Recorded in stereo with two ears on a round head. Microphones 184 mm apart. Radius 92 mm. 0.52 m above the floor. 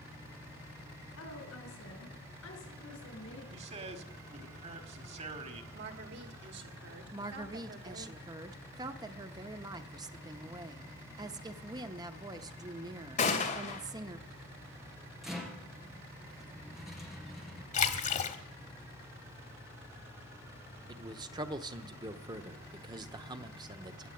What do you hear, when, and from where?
1.2 s a woman speaking: 80° left, 5 m; by 3.4 s 65° left (ahead or behind), 6.5 m
3.5 s a man speaking: 35° right (ahead or behind), 1.8 m
5.7 s a woman speaking: 60° right (ahead or behind), 2 m
7.1 s a woman speaking: 20° right (ahead or behind), 0.7 m
13.2 s a gunshot: 35° left (ahead or behind), 2.5 m
15.2 s a rattle: centre (ahead or behind), 2.5 m
17.7 s a splash: 40° left (ahead or behind), 1.5 m
20.9 s a man speaking: 20° right (ahead or behind), 0.9 m